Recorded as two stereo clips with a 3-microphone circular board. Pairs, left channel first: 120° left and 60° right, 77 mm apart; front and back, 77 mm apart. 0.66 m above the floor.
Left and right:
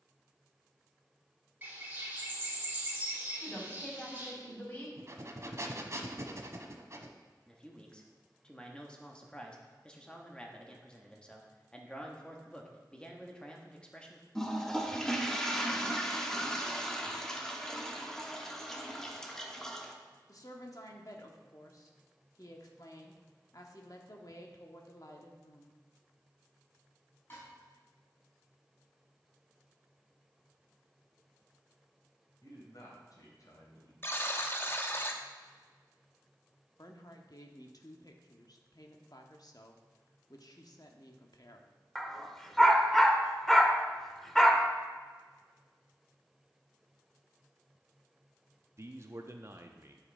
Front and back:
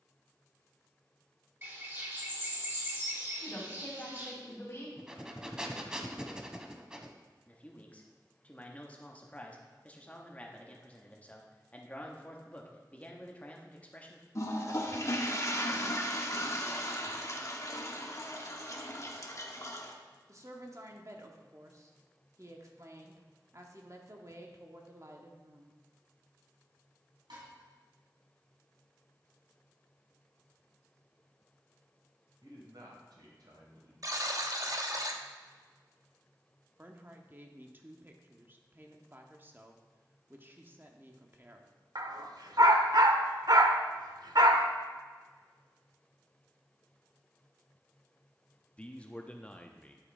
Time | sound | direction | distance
1.6 | a bird | 125° right | 2 m
3.4 | a woman speaking | 60° left | 3 m
5.0 | breathing | 100° right | 0.9 m
7.5 | a man speaking | 55° left | 1.1 m
14.3 | a toilet flushing | 40° left | 0.9 m
20.3 | a woman speaking | 140° left | 1.0 m
27.3 | dishes clattering | straight behind | 4 m
32.4 | a man speaking | 155° left | 3 m
34.0 | a buzzer | 165° left | 0.8 m
36.8 | a woman speaking | 125° left | 0.9 m
42.0 | a dog barking | 155° right | 0.8 m
48.8 | a man speaking | 65° right | 0.6 m